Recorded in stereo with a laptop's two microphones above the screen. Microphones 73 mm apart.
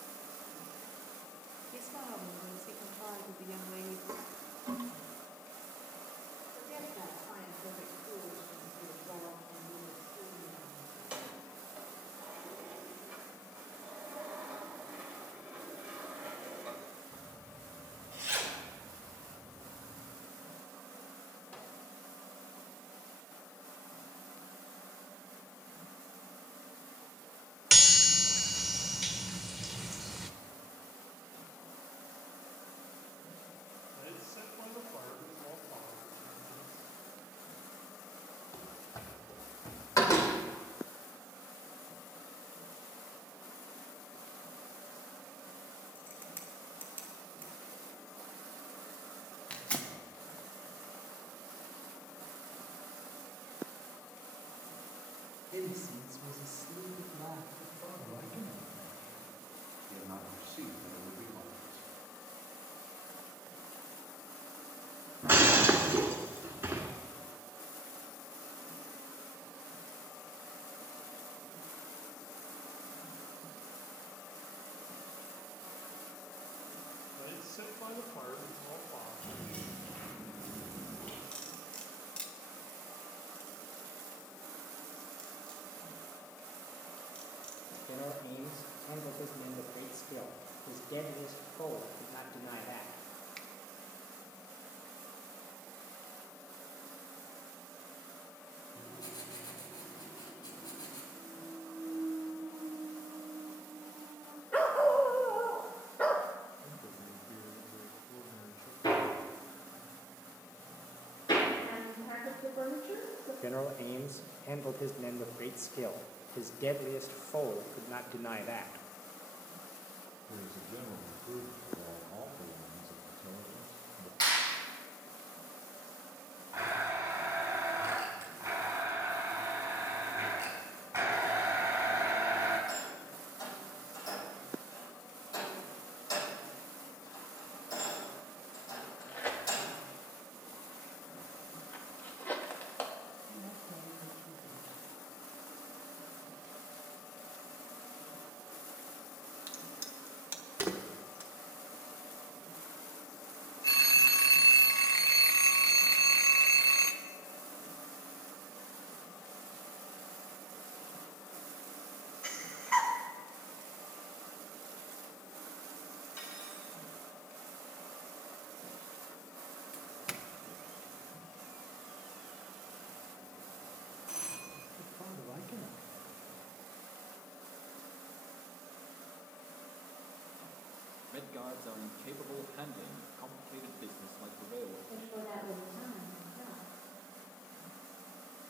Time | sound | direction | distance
1.7 | a woman speaking | 5° right (ahead or behind) | 1.0 m
4.1 | a toilet flushing | 50° right (ahead or behind) | 0.8 m
6.5 | a woman speaking | 10° left (ahead or behind) | 3 m
10.9 | keys jangling | 20° right (ahead or behind) | 3 m
17.1 | a zipper | 35° right (ahead or behind) | 3.5 m
21.5 | a microwave | 30° left (ahead or behind) | 2.5 m
27.7 | a chime | centre (ahead or behind) | 0.8 m
34.0 | a man speaking | 45° left (ahead or behind) | 2.5 m
38.5 | running footsteps | 40° left (ahead or behind) | 1.4 m
40.0 | a door slam | 45° left (ahead or behind) | 2.5 m
46.0 | a crack | 30° left (ahead or behind) | 1.4 m
49.5 | tearing paper | 15° left (ahead or behind) | 1.4 m
55.5 | a woman speaking | 45° right (ahead or behind) | 3 m
57.6 | a man speaking | 20° left (ahead or behind) | 2 m
59.9 | a man speaking | 35° right (ahead or behind) | 1.9 m
65.2 | breaking glass | 35° right (ahead or behind) | 1.9 m
77.2 | a man speaking | 60° left (ahead or behind) | 1.4 m
79.2 | keys jangling | 25° left (ahead or behind) | 5 m
81.3 | cutlery clinking | 15° left (ahead or behind) | 1.9 m
87.9 | a man speaking | 60° left (ahead or behind) | 1.3 m
93.3 | a finger snap | 10° left (ahead or behind) | 0.8 m
98.8 | writing | 70° left (ahead or behind) | 2.5 m
101.1 | a clunk | 40° right (ahead or behind) | 0.7 m
104.5 | a dog barking | 20° left (ahead or behind) | 1.1 m
106.6 | a man speaking | 65° left (ahead or behind) | 1.2 m
108.8 | hammering | 80° left | 5.5 m
111.6 | a woman speaking | 80° left | 2.5 m
113.4 | a man speaking | 35° left (ahead or behind) | 0.6 m
120.3 | a man speaking | 55° right (ahead or behind) | 1.4 m
124.2 | a clap | 85° left | 3.5 m
126.5 | a blender | 40° right (ahead or behind) | 4.5 m
132.7 | a rattle | 65° left (ahead or behind) | 5 m
138.8 | tearing paper | 25° left (ahead or behind) | 1.6 m
143.3 | a man speaking | 25° right (ahead or behind) | 1.2 m
149.5 | a crack | 30° right (ahead or behind) | 0.9 m
153.6 | a phone ringing | 60° left (ahead or behind) | 0.6 m
162.2 | breathing | 15° left (ahead or behind) | 1.2 m
166.2 | cutlery clinking | 40° left (ahead or behind) | 2 m
169.7 | a doorbell | 10° right (ahead or behind) | 0.6 m
174.8 | a man speaking | 20° right (ahead or behind) | 0.8 m
181.1 | a man speaking | 30° right (ahead or behind) | 1.2 m
184.9 | a woman speaking | 20° left (ahead or behind) | 3.5 m